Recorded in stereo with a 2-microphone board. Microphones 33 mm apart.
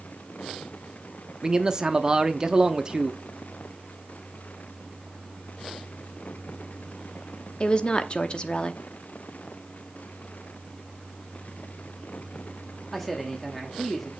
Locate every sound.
1.4 s a man speaking: 25° right (ahead or behind), 0.7 m
7.6 s a woman speaking: 30° left (ahead or behind), 0.8 m
12.9 s a man speaking: 5° left (ahead or behind), 1.1 m